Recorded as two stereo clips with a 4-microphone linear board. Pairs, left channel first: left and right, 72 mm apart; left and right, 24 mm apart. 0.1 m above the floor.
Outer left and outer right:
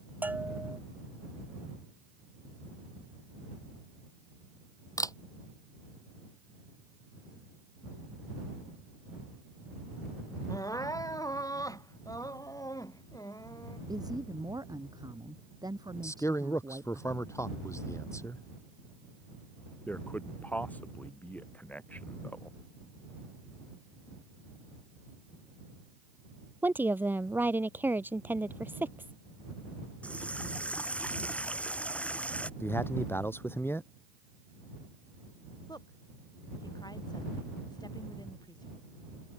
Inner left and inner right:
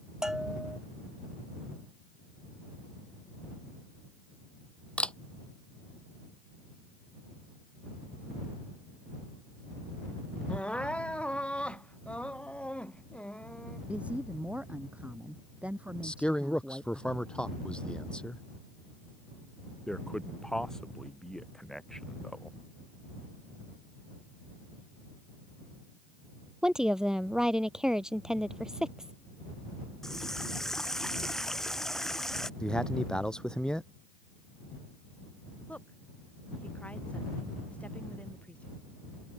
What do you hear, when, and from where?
0.2 s a bell: 25° right (ahead or behind)
5.0 s a camera shutter: 60° left (ahead or behind)
10.5 s crying: 60° left (ahead or behind)
13.9 s a woman speaking: 70° right (ahead or behind)
16.0 s a man speaking: 45° left (ahead or behind)
19.9 s a man speaking: 25° left (ahead or behind)
26.6 s a woman speaking: 30° right (ahead or behind)
30.0 s a running tap: 20° left (ahead or behind)
32.6 s a man speaking: 35° left (ahead or behind)
35.7 s a woman speaking: 85° left